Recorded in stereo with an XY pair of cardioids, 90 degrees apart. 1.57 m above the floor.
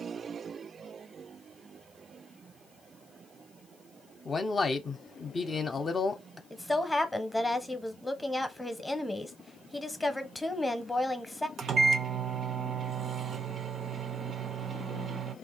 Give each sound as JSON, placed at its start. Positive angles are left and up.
{"t": 4.2, "sound": "a man speaking", "azimuth_deg": 40, "distance_m": 0.6}
{"t": 6.5, "sound": "a woman speaking", "azimuth_deg": 10, "distance_m": 0.8}
{"t": 11.6, "sound": "a microwave", "azimuth_deg": -60, "distance_m": 0.5}